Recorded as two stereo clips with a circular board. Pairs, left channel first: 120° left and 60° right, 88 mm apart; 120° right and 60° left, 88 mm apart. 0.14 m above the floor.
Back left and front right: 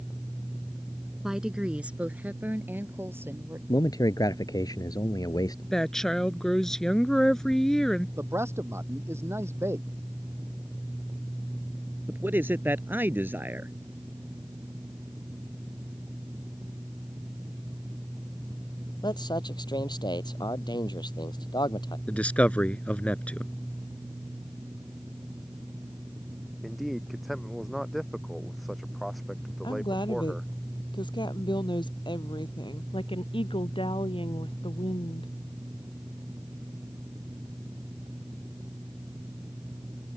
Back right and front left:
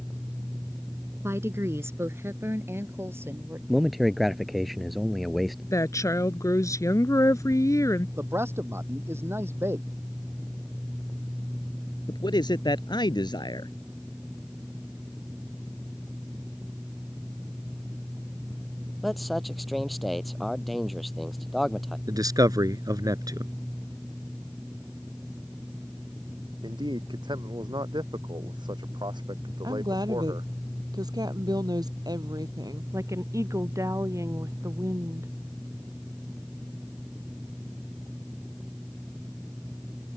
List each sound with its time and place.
1.2 s a woman speaking: 20° left; by 3.6 s straight ahead
3.7 s a man speaking: 150° left
5.7 s a woman speaking: 160° right
8.2 s a man speaking: straight ahead
12.1 s a man speaking: 125° right
19.0 s a man speaking: 150° left
22.1 s a man speaking: 50° left
26.6 s a man speaking: 30° left
29.6 s a woman speaking: 100° left
32.9 s a woman speaking: 115° left